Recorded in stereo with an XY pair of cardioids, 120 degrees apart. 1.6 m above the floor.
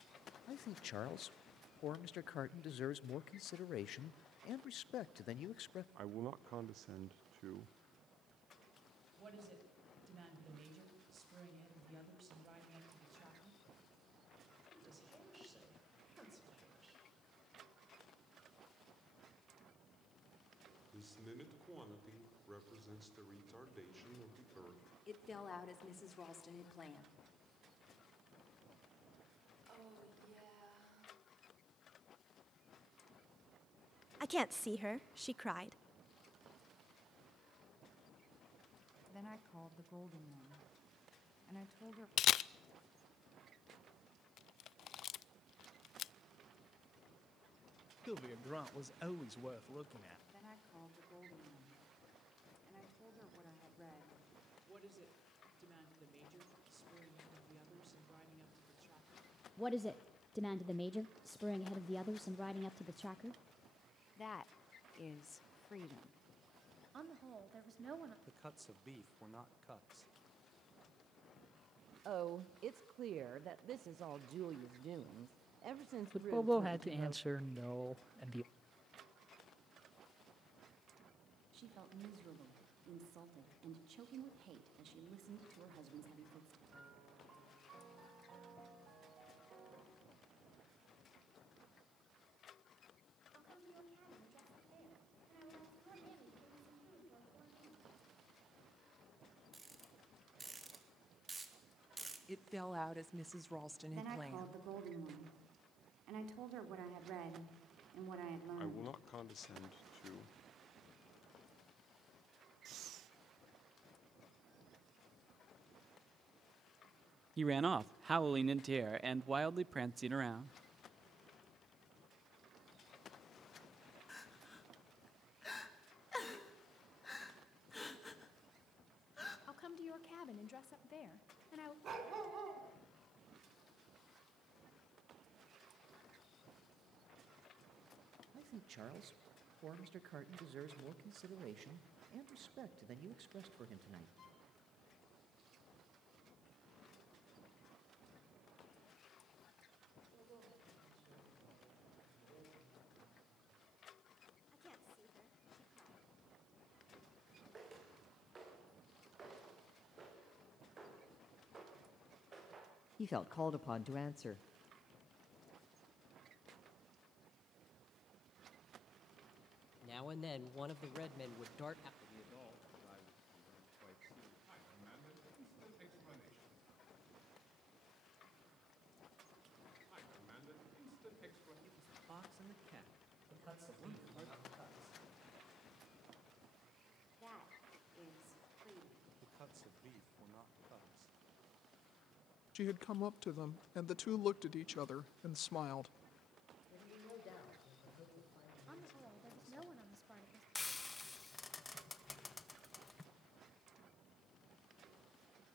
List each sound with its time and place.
0.5 s a man speaking: 65° left, 1.0 m
6.0 s a man speaking: 65° right, 0.6 m
9.2 s a woman speaking: 35° right, 8.5 m
14.7 s a woman speaking: 20° right, 8.5 m
20.9 s a man speaking: 5° right, 5.5 m
25.1 s a woman speaking: 35° left, 3.5 m
29.6 s a woman speaking: 50° right, 7.5 m
34.2 s a woman speaking: straight ahead, 0.6 m
39.1 s a woman speaking: 5° left, 1.8 m
42.2 s a camera shutter: 60° left, 0.6 m
48.1 s a man speaking: 5° left, 0.8 m
50.3 s a woman speaking: 5° left, 4 m
54.7 s a woman speaking: 20° right, 4.5 m
59.6 s a woman speaking: 5° left, 0.8 m
64.2 s a woman speaking: 30° left, 0.8 m
66.9 s a woman speaking: 40° right, 3 m
68.3 s a man speaking: 5° right, 1.2 m
72.0 s a woman speaking: 55° right, 0.7 m
76.1 s a man speaking: 5° right, 0.5 m
81.5 s a woman speaking: 60° right, 4 m
86.7 s a piano: 45° right, 6 m
93.3 s a woman speaking: 50° right, 8.5 m
99.5 s a rattle: 20° right, 3.5 m
102.3 s a woman speaking: straight ahead, 1.0 m
103.9 s a woman speaking: 70° right, 4 m
108.6 s a man speaking: 50° left, 1.1 m
112.7 s breathing: 65° right, 0.8 m
117.4 s a man speaking: 25° right, 0.5 m
124.1 s crying: 20° left, 2.5 m
129.5 s a woman speaking: 40° left, 1.9 m
131.8 s a dog barking: 50° right, 5 m
138.3 s a man speaking: 55° right, 1.9 m
144.2 s a violin: 45° left, 6.5 m
149.9 s a man speaking: 55° right, 9.5 m
154.5 s a woman speaking: 5° left, 4.5 m
157.5 s footsteps: 30° right, 7 m
163.0 s a woman speaking: 30° left, 0.7 m
169.8 s a man speaking: 30° left, 1.4 m
172.0 s a man speaking: 30° left, 2 m
174.5 s a man speaking: 20° right, 9 m
179.9 s a man speaking: 10° right, 6.5 m
181.6 s a man speaking: 35° right, 3 m
183.3 s a man speaking: 20° right, 8.5 m
187.2 s a woman speaking: straight ahead, 5.5 m
189.2 s a man speaking: 60° right, 2 m
192.6 s a woman speaking: 60° left, 0.5 m
196.7 s a man speaking: 65° left, 7.5 m
198.7 s a woman speaking: 5° right, 1.9 m
200.6 s frying: 20° left, 1.6 m